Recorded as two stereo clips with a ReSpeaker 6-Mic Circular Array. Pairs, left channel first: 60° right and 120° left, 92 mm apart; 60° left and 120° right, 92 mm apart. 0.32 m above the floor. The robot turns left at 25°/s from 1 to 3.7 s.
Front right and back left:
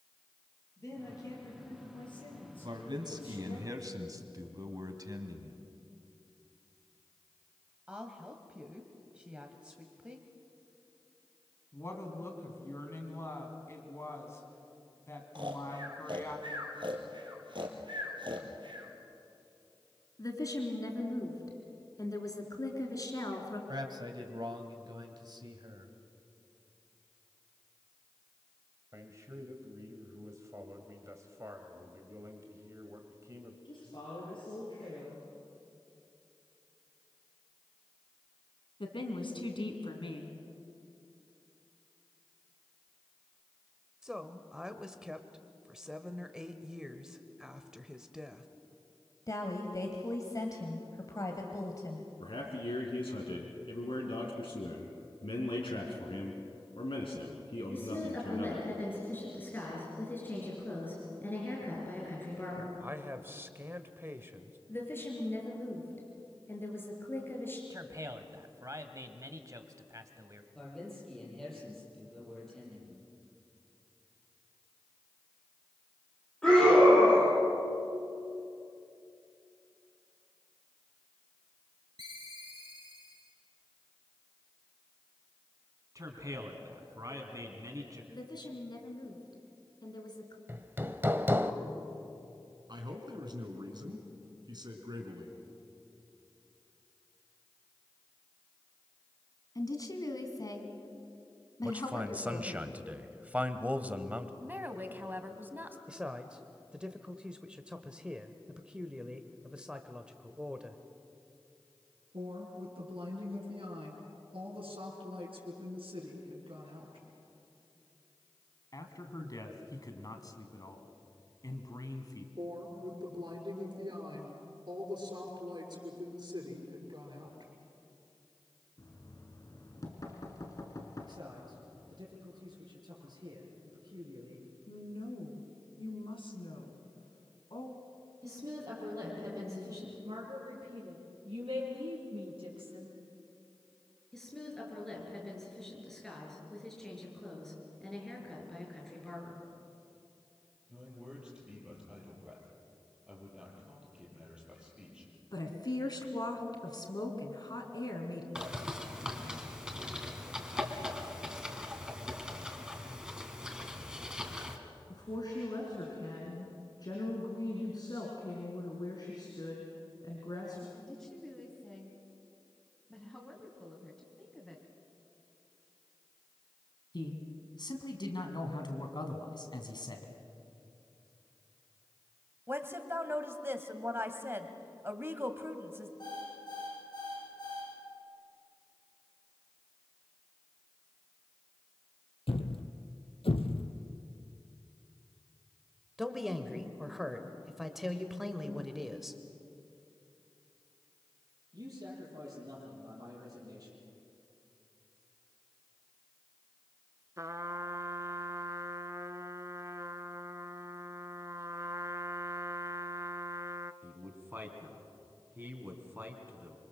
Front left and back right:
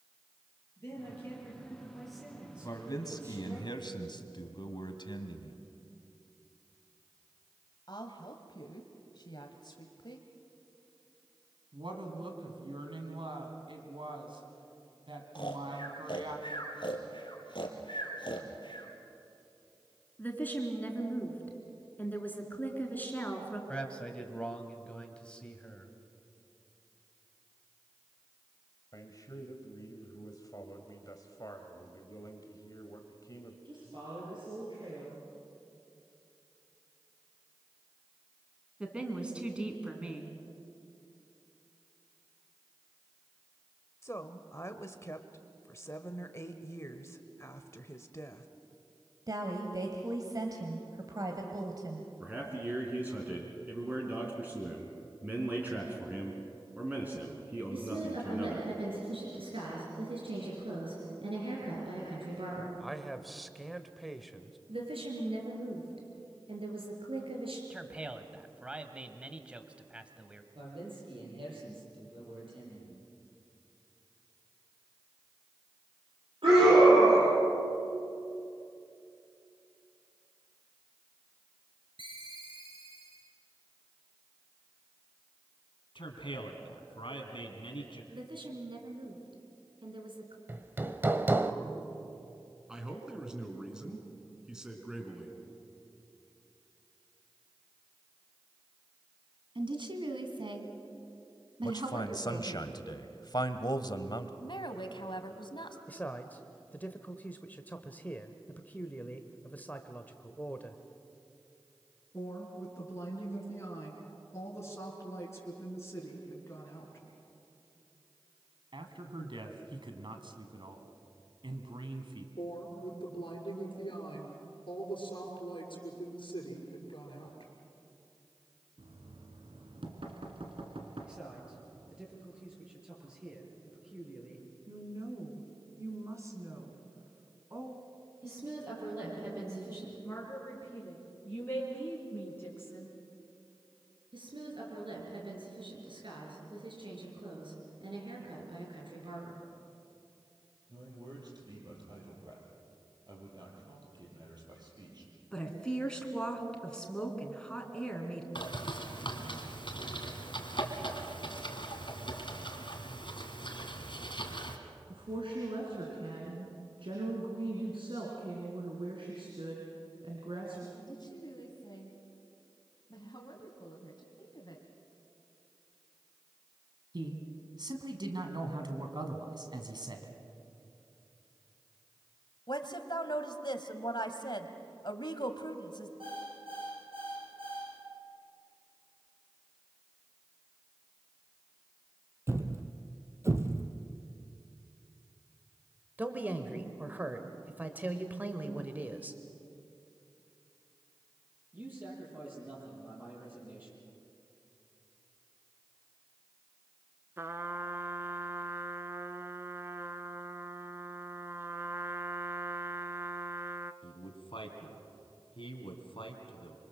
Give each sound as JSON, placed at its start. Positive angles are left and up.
{"t": 0.8, "sound": "a man speaking", "azimuth_deg": 0, "distance_m": 7.0}
{"t": 2.6, "sound": "a man speaking", "azimuth_deg": 105, "distance_m": 2.0}
{"t": 7.9, "sound": "a woman speaking", "azimuth_deg": 45, "distance_m": 1.4}
{"t": 11.7, "sound": "a woman speaking", "azimuth_deg": -115, "distance_m": 3.0}
{"t": 15.3, "sound": "snoring", "azimuth_deg": 90, "distance_m": 2.5}
{"t": 20.2, "sound": "a woman speaking", "azimuth_deg": -10, "distance_m": 3.5}
{"t": 23.7, "sound": "a man speaking", "azimuth_deg": 135, "distance_m": 1.9}
{"t": 28.9, "sound": "a man speaking", "azimuth_deg": 80, "distance_m": 1.9}
{"t": 33.6, "sound": "a woman speaking", "azimuth_deg": -90, "distance_m": 5.5}
{"t": 38.8, "sound": "a woman speaking", "azimuth_deg": -45, "distance_m": 3.0}
{"t": 44.0, "sound": "a woman speaking", "azimuth_deg": 40, "distance_m": 1.0}
{"t": 49.3, "sound": "a woman speaking", "azimuth_deg": -95, "distance_m": 1.8}
{"t": 52.2, "sound": "a man speaking", "azimuth_deg": -50, "distance_m": 3.0}
{"t": 57.7, "sound": "a woman speaking", "azimuth_deg": -125, "distance_m": 5.0}
{"t": 62.8, "sound": "a man speaking", "azimuth_deg": 150, "distance_m": 1.2}
{"t": 64.7, "sound": "a woman speaking", "azimuth_deg": -125, "distance_m": 5.0}
{"t": 67.7, "sound": "a man speaking", "azimuth_deg": 165, "distance_m": 1.6}
{"t": 70.5, "sound": "a man speaking", "azimuth_deg": -145, "distance_m": 9.0}
{"t": 76.4, "sound": "a scream", "azimuth_deg": -140, "distance_m": 9.0}
{"t": 82.0, "sound": "a ringtone", "azimuth_deg": 85, "distance_m": 3.5}
{"t": 86.0, "sound": "a man speaking", "azimuth_deg": 70, "distance_m": 3.0}
{"t": 88.1, "sound": "a woman speaking", "azimuth_deg": -95, "distance_m": 3.0}
{"t": 90.5, "sound": "hammering", "azimuth_deg": 180, "distance_m": 1.0}
{"t": 92.7, "sound": "a man speaking", "azimuth_deg": 155, "distance_m": 3.5}
{"t": 99.5, "sound": "a woman speaking", "azimuth_deg": -105, "distance_m": 2.5}
{"t": 101.6, "sound": "a man speaking", "azimuth_deg": 50, "distance_m": 1.2}
{"t": 104.4, "sound": "a woman speaking", "azimuth_deg": 55, "distance_m": 1.9}
{"t": 105.9, "sound": "a man speaking", "azimuth_deg": 60, "distance_m": 1.0}
{"t": 112.1, "sound": "a woman speaking", "azimuth_deg": 120, "distance_m": 4.5}
{"t": 118.7, "sound": "a man speaking", "azimuth_deg": -105, "distance_m": 2.0}
{"t": 122.4, "sound": "a woman speaking", "azimuth_deg": 85, "distance_m": 6.0}
{"t": 128.8, "sound": "knocking", "azimuth_deg": -110, "distance_m": 2.5}
{"t": 131.0, "sound": "a man speaking", "azimuth_deg": 160, "distance_m": 6.0}
{"t": 134.7, "sound": "a woman speaking", "azimuth_deg": -65, "distance_m": 3.5}
{"t": 138.2, "sound": "a woman speaking", "azimuth_deg": 180, "distance_m": 8.5}
{"t": 140.1, "sound": "a woman speaking", "azimuth_deg": 125, "distance_m": 4.0}
{"t": 144.1, "sound": "a woman speaking", "azimuth_deg": -145, "distance_m": 6.0}
{"t": 150.7, "sound": "a man speaking", "azimuth_deg": -160, "distance_m": 6.5}
{"t": 155.3, "sound": "a woman speaking", "azimuth_deg": -20, "distance_m": 3.0}
{"t": 158.3, "sound": "a bird", "azimuth_deg": 40, "distance_m": 2.0}
{"t": 164.9, "sound": "a woman speaking", "azimuth_deg": -100, "distance_m": 3.5}
{"t": 170.7, "sound": "a woman speaking", "azimuth_deg": 25, "distance_m": 2.5}
{"t": 176.9, "sound": "a man speaking", "azimuth_deg": -90, "distance_m": 2.5}
{"t": 182.5, "sound": "a woman speaking", "azimuth_deg": 60, "distance_m": 1.6}
{"t": 186.0, "sound": "an alarm clock", "azimuth_deg": -100, "distance_m": 8.5}
{"t": 192.3, "sound": "a thud", "azimuth_deg": -60, "distance_m": 1.4}
{"t": 196.0, "sound": "a man speaking", "azimuth_deg": -155, "distance_m": 1.3}
{"t": 201.5, "sound": "a man speaking", "azimuth_deg": 170, "distance_m": 8.5}
{"t": 207.2, "sound": "a trumpet", "azimuth_deg": 175, "distance_m": 0.6}
{"t": 213.8, "sound": "a man speaking", "azimuth_deg": 55, "distance_m": 3.0}